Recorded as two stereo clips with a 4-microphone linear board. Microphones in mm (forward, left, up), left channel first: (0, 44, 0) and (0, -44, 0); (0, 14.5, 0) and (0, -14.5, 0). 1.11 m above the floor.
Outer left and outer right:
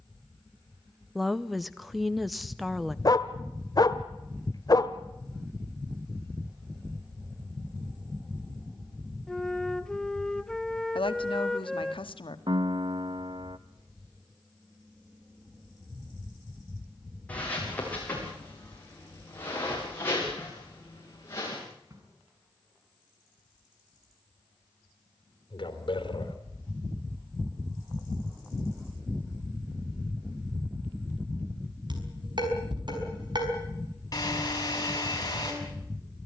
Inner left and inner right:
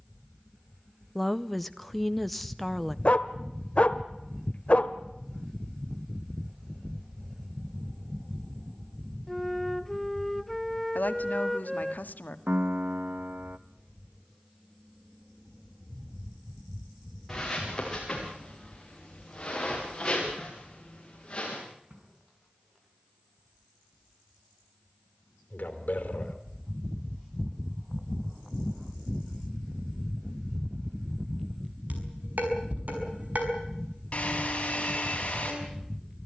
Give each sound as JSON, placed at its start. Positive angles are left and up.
{"t": 1.1, "sound": "a woman speaking", "side_deg": 0, "distance_m": 0.7}
{"t": 3.0, "sound": "a dog barking", "side_deg": 50, "distance_m": 1.1}
{"t": 9.3, "sound": "a flute", "side_deg": 5, "distance_m": 0.8}
{"t": 10.9, "sound": "a woman speaking", "side_deg": 80, "distance_m": 1.6}
{"t": 12.5, "sound": "a piano", "side_deg": -65, "distance_m": 1.3}
{"t": 17.3, "sound": "footsteps", "side_deg": 15, "distance_m": 7.0}
{"t": 21.7, "sound": "a splash", "side_deg": -35, "distance_m": 6.5}
{"t": 25.5, "sound": "a man speaking", "side_deg": 65, "distance_m": 4.0}
{"t": 31.9, "sound": "dishes clattering", "side_deg": -60, "distance_m": 6.0}
{"t": 34.1, "sound": "a drill", "side_deg": 40, "distance_m": 6.0}